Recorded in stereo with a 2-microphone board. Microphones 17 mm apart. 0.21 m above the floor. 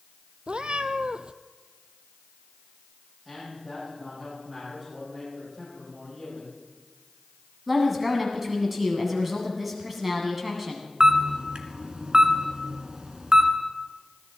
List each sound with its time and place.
0.5 s a cat meowing: 80° right, 0.5 m
3.2 s a man speaking: 10° right (ahead or behind), 8.5 m
7.7 s a woman speaking: 15° right (ahead or behind), 2 m
11.0 s a camera shutter: 60° right (ahead or behind), 1.6 m